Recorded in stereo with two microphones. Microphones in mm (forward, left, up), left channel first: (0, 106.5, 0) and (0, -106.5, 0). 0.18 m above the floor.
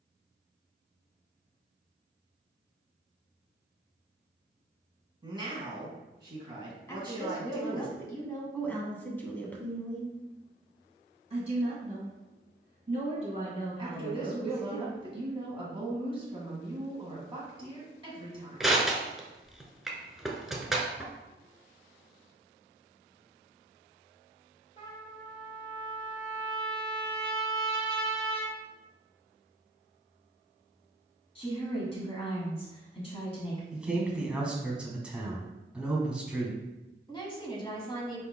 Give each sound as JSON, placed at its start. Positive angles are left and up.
{"t": 5.2, "sound": "a man speaking", "side_deg": -20, "distance_m": 1.4}
{"t": 6.9, "sound": "a woman speaking", "side_deg": 15, "distance_m": 1.0}
{"t": 8.5, "sound": "a woman speaking", "side_deg": 10, "distance_m": 1.1}
{"t": 11.3, "sound": "a woman speaking", "side_deg": -30, "distance_m": 1.5}
{"t": 13.8, "sound": "a woman speaking", "side_deg": -25, "distance_m": 1.5}
{"t": 18.6, "sound": "crushing", "side_deg": 0, "distance_m": 0.8}
{"t": 24.8, "sound": "a trumpet", "side_deg": 25, "distance_m": 1.7}
{"t": 31.4, "sound": "a woman speaking", "side_deg": 25, "distance_m": 1.1}
{"t": 33.7, "sound": "a man speaking", "side_deg": -5, "distance_m": 1.0}
{"t": 37.1, "sound": "a woman speaking", "side_deg": 20, "distance_m": 1.0}